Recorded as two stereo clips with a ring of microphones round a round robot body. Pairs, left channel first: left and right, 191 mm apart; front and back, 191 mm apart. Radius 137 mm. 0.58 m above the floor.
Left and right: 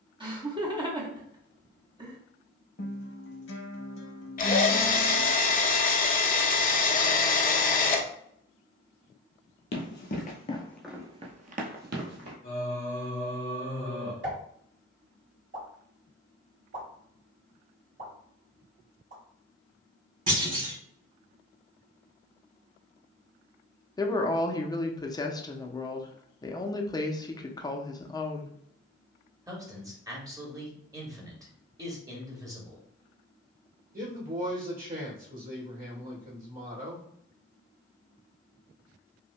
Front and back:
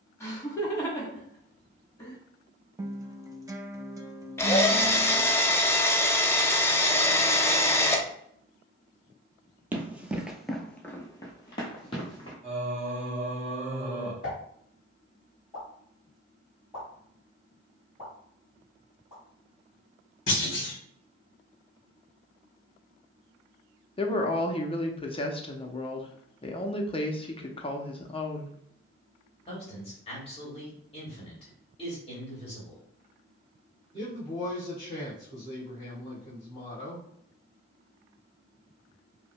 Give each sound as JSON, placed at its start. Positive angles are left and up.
{"t": 0.2, "sound": "laughter", "azimuth_deg": -60, "distance_m": 1.0}
{"t": 2.8, "sound": "a guitar", "azimuth_deg": 110, "distance_m": 0.5}
{"t": 4.4, "sound": "a drill", "azimuth_deg": 75, "distance_m": 0.7}
{"t": 9.7, "sound": "running footsteps", "azimuth_deg": 100, "distance_m": 1.0}
{"t": 12.4, "sound": "singing", "azimuth_deg": 125, "distance_m": 1.9}
{"t": 14.2, "sound": "a pop", "azimuth_deg": -95, "distance_m": 1.9}
{"t": 20.3, "sound": "a clunk", "azimuth_deg": -50, "distance_m": 2.0}
{"t": 24.0, "sound": "a woman speaking", "azimuth_deg": 35, "distance_m": 0.6}
{"t": 29.5, "sound": "a man speaking", "azimuth_deg": -30, "distance_m": 1.4}
{"t": 33.9, "sound": "a man speaking", "azimuth_deg": -55, "distance_m": 1.8}